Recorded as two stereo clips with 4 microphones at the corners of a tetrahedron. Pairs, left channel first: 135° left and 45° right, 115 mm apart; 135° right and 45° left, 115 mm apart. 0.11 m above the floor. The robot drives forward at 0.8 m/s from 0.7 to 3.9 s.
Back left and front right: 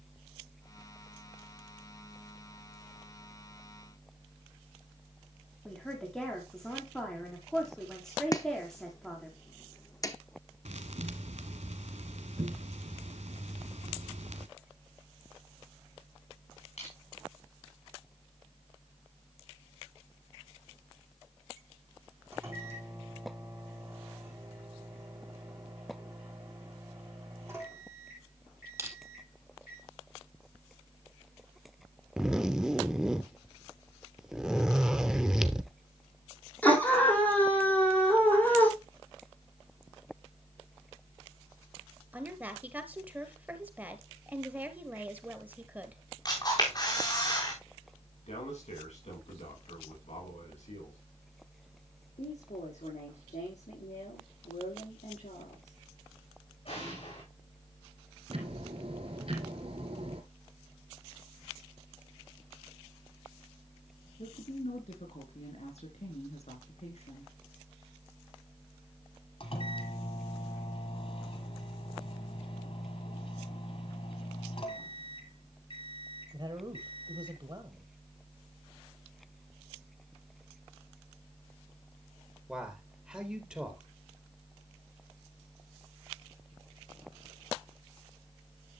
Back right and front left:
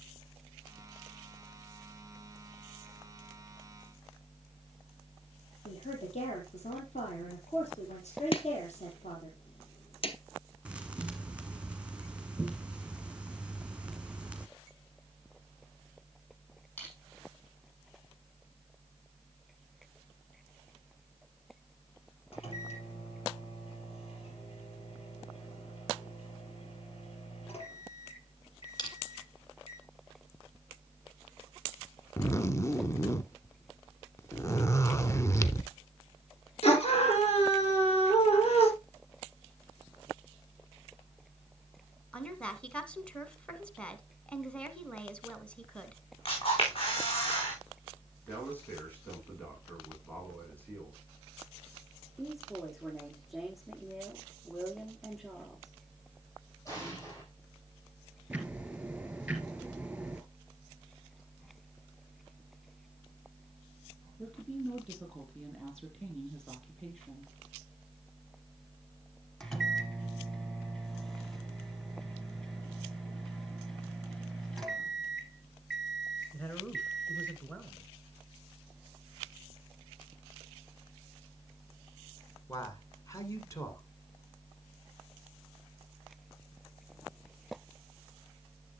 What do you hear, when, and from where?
5.7 s a woman speaking: 140° right, 4 m
8.3 s chopping: 170° right, 0.8 m
10.7 s a thud: 35° right, 1.2 m
16.8 s crushing: 150° left, 5.5 m
22.3 s a microwave: 110° right, 3.5 m
28.8 s crushing: 100° right, 2 m
32.2 s a zipper: 120° right, 0.6 m
36.6 s a scream: 150° right, 4 m
42.1 s a woman speaking: 75° right, 1.1 m
46.2 s a camera shutter: 170° right, 4 m
48.3 s a man speaking: 150° left, 7.5 m
52.2 s a woman speaking: 135° left, 7.5 m
56.6 s an explosion: 165° left, 6.5 m
58.3 s ticking: 35° right, 1.9 m
64.2 s a woman speaking: 140° left, 3.5 m
69.4 s a microwave: 140° left, 1.5 m
76.3 s a man speaking: 65° right, 1.5 m
82.5 s a man speaking: 120° right, 1.9 m